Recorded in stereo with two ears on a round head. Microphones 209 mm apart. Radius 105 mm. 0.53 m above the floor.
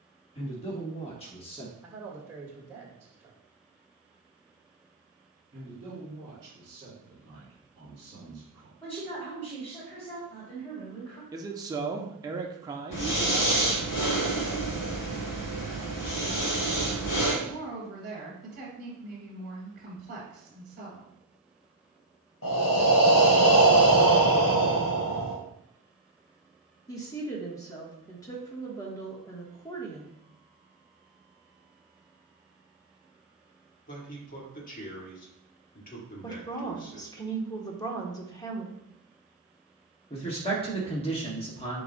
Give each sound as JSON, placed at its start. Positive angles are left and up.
{"t": 0.3, "sound": "a man speaking", "side_deg": 25, "distance_m": 1.7}
{"t": 1.8, "sound": "a man speaking", "side_deg": -10, "distance_m": 1.5}
{"t": 5.5, "sound": "a man speaking", "side_deg": -20, "distance_m": 3.5}
{"t": 8.8, "sound": "a woman speaking", "side_deg": 10, "distance_m": 3.0}
{"t": 11.3, "sound": "a man speaking", "side_deg": -15, "distance_m": 0.7}
{"t": 12.9, "sound": "breathing", "side_deg": 75, "distance_m": 3.0}
{"t": 17.4, "sound": "a woman speaking", "side_deg": -45, "distance_m": 3.0}
{"t": 22.4, "sound": "breathing", "side_deg": 70, "distance_m": 1.9}
{"t": 26.9, "sound": "a woman speaking", "side_deg": 15, "distance_m": 1.1}
{"t": 33.9, "sound": "a man speaking", "side_deg": 40, "distance_m": 1.7}
{"t": 36.2, "sound": "a woman speaking", "side_deg": 15, "distance_m": 1.1}
{"t": 40.1, "sound": "a man speaking", "side_deg": 25, "distance_m": 1.3}